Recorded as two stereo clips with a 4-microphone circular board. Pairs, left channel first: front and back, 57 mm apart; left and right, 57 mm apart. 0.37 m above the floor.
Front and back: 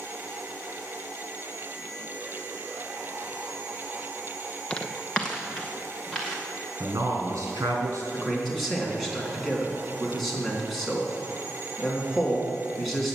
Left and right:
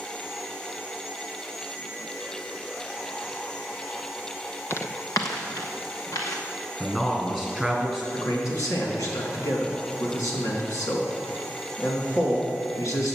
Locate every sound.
4.7 s footsteps: 65° left, 0.5 m; by 6.4 s 85° left, 3 m
6.8 s a man speaking: 170° left, 3.5 m
8.1 s a man speaking: 85° left, 3 m